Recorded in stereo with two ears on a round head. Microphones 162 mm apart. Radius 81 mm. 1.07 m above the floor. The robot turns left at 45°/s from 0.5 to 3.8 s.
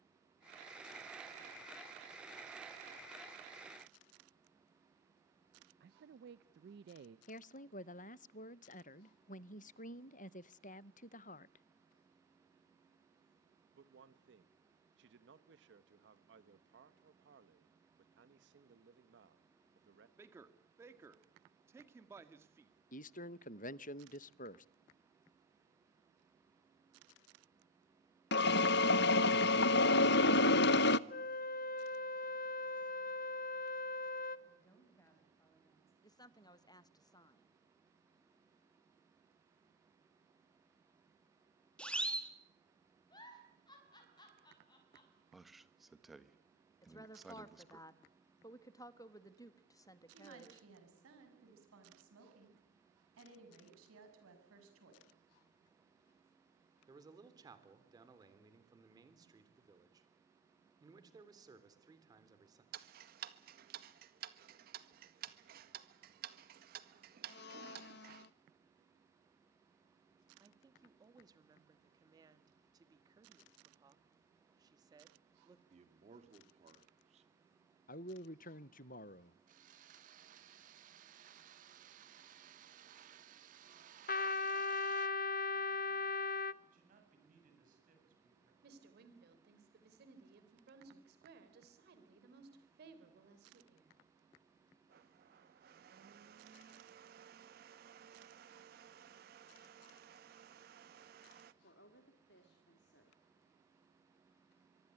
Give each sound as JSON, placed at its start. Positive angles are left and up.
{"t": 5.8, "sound": "a man speaking", "side_deg": -65, "distance_m": 0.7}
{"t": 7.3, "sound": "a woman speaking", "side_deg": 45, "distance_m": 0.6}
{"t": 13.7, "sound": "a man speaking", "side_deg": -70, "distance_m": 1.8}
{"t": 20.2, "sound": "a man speaking", "side_deg": -15, "distance_m": 1.9}
{"t": 22.9, "sound": "a man speaking", "side_deg": 45, "distance_m": 0.8}
{"t": 28.3, "sound": "a drill", "side_deg": 65, "distance_m": 0.7}
{"t": 31.1, "sound": "a flute", "side_deg": 50, "distance_m": 1.2}
{"t": 34.5, "sound": "a woman speaking", "side_deg": 15, "distance_m": 8.5}
{"t": 36.0, "sound": "a woman speaking", "side_deg": 20, "distance_m": 1.4}
{"t": 41.8, "sound": "a siren", "side_deg": 5, "distance_m": 2.0}
{"t": 43.1, "sound": "a giggle", "side_deg": 25, "distance_m": 6.5}
{"t": 45.3, "sound": "a man speaking", "side_deg": 0, "distance_m": 1.6}
{"t": 46.8, "sound": "a woman speaking", "side_deg": 20, "distance_m": 1.6}
{"t": 50.1, "sound": "a woman speaking", "side_deg": -85, "distance_m": 7.0}
{"t": 56.9, "sound": "a man speaking", "side_deg": -20, "distance_m": 3.5}
{"t": 62.7, "sound": "ticking", "side_deg": -55, "distance_m": 1.8}
{"t": 67.2, "sound": "a blender", "side_deg": 60, "distance_m": 0.6}
{"t": 70.4, "sound": "a woman speaking", "side_deg": -20, "distance_m": 2.0}
{"t": 75.7, "sound": "a man speaking", "side_deg": -40, "distance_m": 2.5}
{"t": 77.9, "sound": "a man speaking", "side_deg": 50, "distance_m": 0.7}
{"t": 79.5, "sound": "sawing", "side_deg": -45, "distance_m": 1.6}
{"t": 84.1, "sound": "a trumpet", "side_deg": 50, "distance_m": 0.7}
{"t": 86.6, "sound": "a man speaking", "side_deg": -45, "distance_m": 7.5}
{"t": 88.6, "sound": "a woman speaking", "side_deg": -60, "distance_m": 3.5}
{"t": 94.9, "sound": "a blender", "side_deg": -55, "distance_m": 1.1}
{"t": 101.6, "sound": "a woman speaking", "side_deg": 70, "distance_m": 2.0}